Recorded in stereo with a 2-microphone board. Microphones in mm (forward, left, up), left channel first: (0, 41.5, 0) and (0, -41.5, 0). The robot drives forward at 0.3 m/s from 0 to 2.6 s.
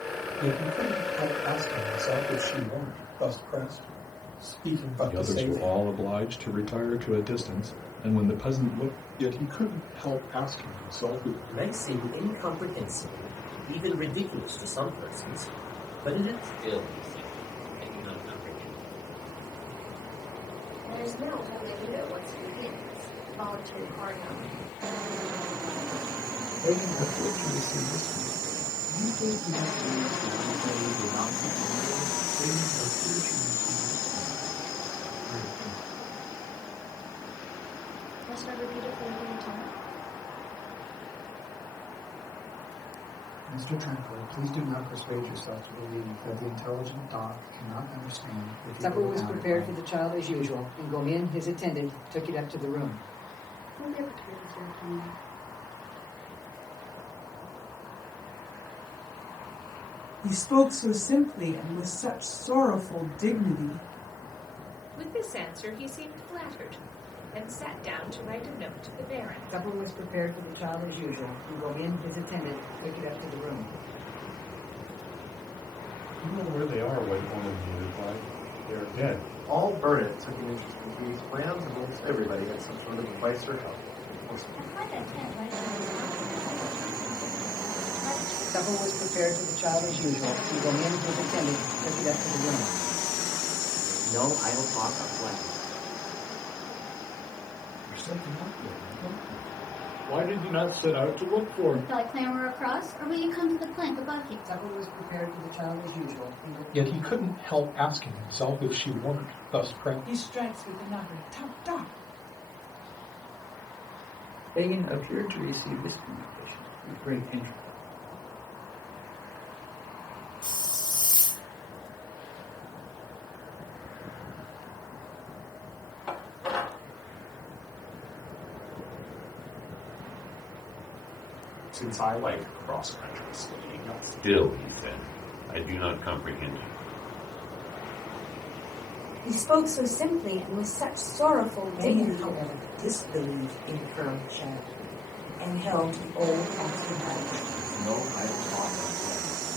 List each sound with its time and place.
0.4 s a man speaking: 50° right (ahead or behind), 2 m; by 5.8 s 45° right (ahead or behind), 2 m
5.1 s a man speaking: 10° right (ahead or behind), 0.8 m
9.2 s a man speaking: 10° left (ahead or behind), 2.0 m
11.4 s a man speaking: 35° right (ahead or behind), 1.4 m
16.4 s a man speaking: 5° right (ahead or behind), 1.5 m
20.8 s a woman speaking: 35° right (ahead or behind), 2 m
26.6 s a man speaking: 30° left (ahead or behind), 0.9 m
28.9 s a man speaking: 60° right (ahead or behind), 2.5 m
32.4 s a man speaking: 25° right (ahead or behind), 2 m
38.3 s a woman speaking: 5° right (ahead or behind), 1.3 m
43.5 s a man speaking: 60° right (ahead or behind), 2.5 m
48.8 s a man speaking: 5° right (ahead or behind), 1.2 m
53.8 s a woman speaking: 10° right (ahead or behind), 1.2 m
60.2 s a woman speaking: 35° left (ahead or behind), 1.1 m
65.0 s a woman speaking: 5° right (ahead or behind), 1.4 m
69.5 s a man speaking: 20° right (ahead or behind), 1.5 m
76.2 s a man speaking: 15° left (ahead or behind), 1.1 m
79.5 s a man speaking: 40° right (ahead or behind), 2.5 m
84.6 s a woman speaking: 10° left (ahead or behind), 2.5 m
88.5 s a man speaking: 10° left (ahead or behind), 1.2 m
93.8 s a man speaking: 15° left (ahead or behind), 1.2 m
97.9 s a man speaking: 20° left (ahead or behind), 1.9 m
100.1 s a man speaking: 15° right (ahead or behind), 0.9 m
101.9 s a woman speaking: 10° right (ahead or behind), 1.3 m
104.5 s a man speaking: 50° right (ahead or behind), 2.5 m
106.7 s a man speaking: 15° left (ahead or behind), 1.6 m
110.0 s a woman speaking: centre (ahead or behind), 1.9 m
114.5 s a man speaking: 25° right (ahead or behind), 1.1 m
120.4 s a hiss: 60° right (ahead or behind), 1.1 m
126.1 s dishes clattering: 5° right (ahead or behind), 2.0 m
131.7 s a man speaking: 5° left (ahead or behind), 2.5 m
134.0 s a man speaking: 20° right (ahead or behind), 0.8 m
139.2 s a woman speaking: 40° right (ahead or behind), 1.8 m
141.8 s a woman speaking: 35° right (ahead or behind), 1.9 m
147.5 s a man speaking: 35° right (ahead or behind), 3 m